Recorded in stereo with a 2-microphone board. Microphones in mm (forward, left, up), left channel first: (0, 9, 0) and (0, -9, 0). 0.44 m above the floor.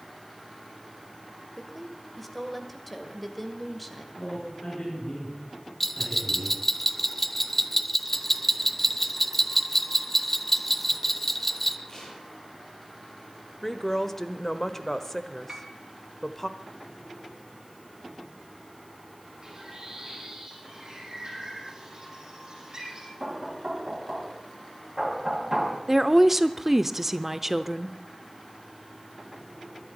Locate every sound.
1.6 s a woman speaking: centre (ahead or behind), 1.9 m
4.2 s a man speaking: 50° left (ahead or behind), 7.5 m
5.8 s a bell: 15° left (ahead or behind), 0.8 m
11.9 s tape being pulled: 40° left (ahead or behind), 8.5 m
13.6 s a woman speaking: 15° left (ahead or behind), 1.2 m
15.5 s a piano: 35° right (ahead or behind), 2.5 m
19.4 s a bird: 40° right (ahead or behind), 5 m
23.2 s knocking: 20° right (ahead or behind), 3 m
25.9 s a woman speaking: 20° right (ahead or behind), 0.7 m